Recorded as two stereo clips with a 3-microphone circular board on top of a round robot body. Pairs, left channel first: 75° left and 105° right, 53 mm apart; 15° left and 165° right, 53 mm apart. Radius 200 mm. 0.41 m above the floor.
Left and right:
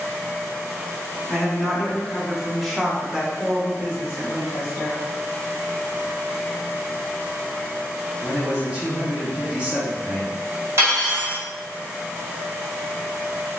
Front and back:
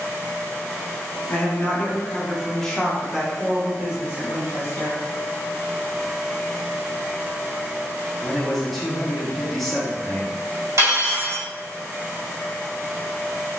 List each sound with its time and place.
1.3 s a woman speaking: 15° right, 1.4 m; by 5.0 s 170° left, 1.6 m
8.2 s a man speaking: 65° right, 1.3 m
10.8 s cutlery clinking: 140° right, 1.7 m